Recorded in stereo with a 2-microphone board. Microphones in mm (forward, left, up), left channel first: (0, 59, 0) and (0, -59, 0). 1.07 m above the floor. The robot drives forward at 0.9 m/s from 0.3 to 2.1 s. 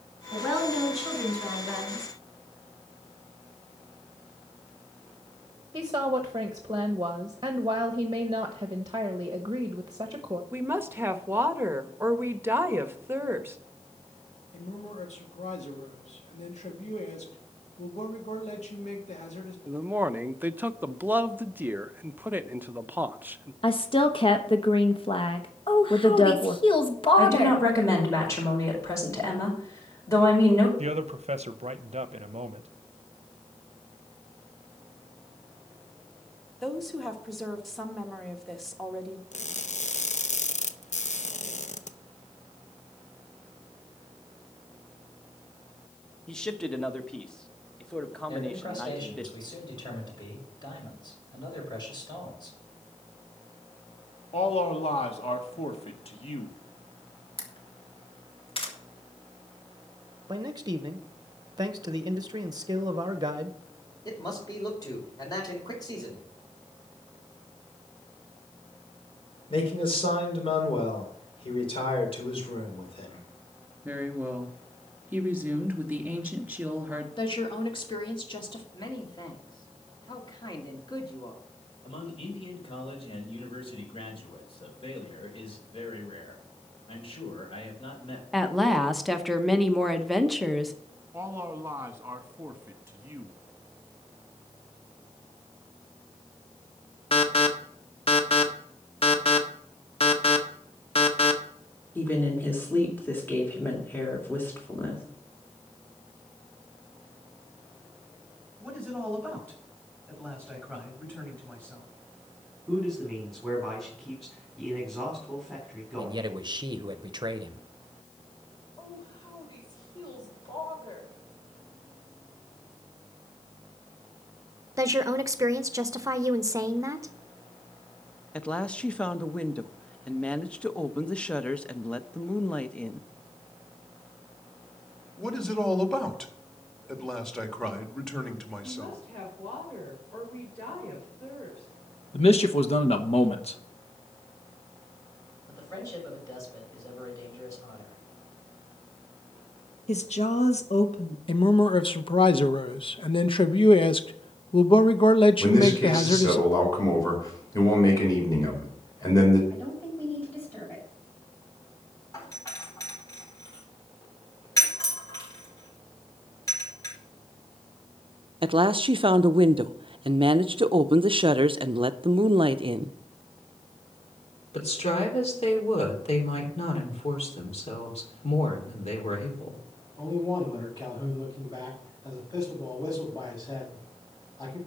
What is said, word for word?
a well-known children's brand runs. He saw what Frank's plan was, and while he may not have entirely agreed with such a course, we must have water, or we die of thirst. A murmur of surprise arose, and then Trabue asked, will Beauregard let you make the hazardous... In the morning, they took the blood of the deer and put it into the paunch. I still kept the green flag. Oh, with how the these heels bother! I do not recommend matrimony at present to Emma, though I mean no... The other professor brightened up in a moment. Those who have preserved some memory of this already... He shifted another piece, a sort of combination. And the crustaceans we soon determined to be diamonds and other precious stones. All our lives are forfeit to you. By next evening, thanks to the industry and skill of our guide, it must be looked to, and that in quick season. Making a sign to Manuel, he retired to his room with him. Very well. He resumed with the ancient chill heard. Does your own experience justify? Many thanks. How kind and good you are. Among Indian college and university graduates, a failure is very rare. I'm sure I have not met. At last, after many more adventures, all our lives are forfeit to you. Even in his sleep, this gave him an air of wistfulness. What is it all about? At last I cried, returning to myself. Food is the means whereby she keeps the inexhaustible factory going. And yet it was she who had betrayed him. Oh, how these heels bother! Does your own experience justify you in saying that? At last she found a window and managed to open the shutters and let the moonlight in. What is it all about? At last I cried, returning to myself. We must have water, or we die of thirst. The mischief was done in a moment. But the friendship of a despot is ever a dangerous honor. His jaws opened. A murmur of surprise arose, and then Trabue asked, will Beauregard let you make the hazardous... When this case is settled, I'll come over, and we'll make an evening of it. And then the... At last she found a window and managed to open the shutters and let the moonlight in. But strive as they would, they might not enforce themselves more than they were able. Only one, muttered Calhoun, looking back, as a pistol ball whistled by his head. Like a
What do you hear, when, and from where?
0.3 s a woman speaking: centre (ahead or behind), 6 m; by 2.1 s 5° right (ahead or behind), 4.5 m
5.7 s a woman speaking: 30° right (ahead or behind), 1.0 m
10.5 s a woman speaking: 20° right (ahead or behind), 1.0 m
14.5 s a man speaking: 65° left (ahead or behind), 2.5 m
19.7 s a man speaking: 15° right (ahead or behind), 0.6 m
23.6 s a woman speaking: 45° left (ahead or behind), 0.9 m
25.7 s a woman speaking: 45° left (ahead or behind), 1.2 m
27.2 s a woman speaking: 25° left (ahead or behind), 5 m
30.8 s a man speaking: 60° right (ahead or behind), 0.7 m
36.6 s a woman speaking: centre (ahead or behind), 1.6 m
39.3 s crushing: 70° left (ahead or behind), 0.7 m
46.3 s a man speaking: 5° left (ahead or behind), 1.1 m
48.3 s a man speaking: 35° left (ahead or behind), 6 m
54.3 s a man speaking: 55° left (ahead or behind), 1.7 m
57.4 s a camera shutter: 45° left (ahead or behind), 1.9 m
60.3 s a man speaking: 35° right (ahead or behind), 0.9 m
64.0 s a man speaking: 30° left (ahead or behind), 4.5 m
69.5 s a man speaking: 50° left (ahead or behind), 3.5 m
73.8 s a woman speaking: 10° right (ahead or behind), 2.5 m
77.2 s a woman speaking: 40° left (ahead or behind), 2.5 m
78.7 s a man speaking: 35° left (ahead or behind), 2.5 m
81.8 s a man speaking: 45° left (ahead or behind), 4 m
88.3 s a woman speaking: centre (ahead or behind), 0.9 m
91.1 s a man speaking: 20° right (ahead or behind), 1.5 m
97.1 s an alarm: 50° left (ahead or behind), 1.2 m
102.0 s a woman speaking: 15° left (ahead or behind), 2.5 m
108.6 s a man speaking: 10° left (ahead or behind), 5 m
112.7 s a man speaking: centre (ahead or behind), 3.5 m
116.0 s a man speaking: 35° right (ahead or behind), 0.9 m
118.8 s a woman speaking: 35° left (ahead or behind), 5 m
124.8 s a woman speaking: 25° right (ahead or behind), 0.9 m
128.3 s a woman speaking: 10° left (ahead or behind), 0.7 m
135.2 s a man speaking: 5° left (ahead or behind), 1.8 m
138.6 s a woman speaking: 15° left (ahead or behind), 4 m
142.1 s a man speaking: 55° left (ahead or behind), 1.1 m
145.5 s a man speaking: 25° left (ahead or behind), 7 m
149.9 s a woman speaking: 65° left (ahead or behind), 1.3 m
151.3 s a man speaking: 45° left (ahead or behind), 0.7 m
155.4 s a man speaking: 30° left (ahead or behind), 4.5 m
159.5 s a woman speaking: 15° left (ahead or behind), 6 m
162.1 s a doorbell: 30° left (ahead or behind), 4.5 m
168.4 s a woman speaking: 45° right (ahead or behind), 0.6 m
174.5 s a woman speaking: 60° left (ahead or behind), 3 m
180.0 s a man speaking: 30° left (ahead or behind), 6 m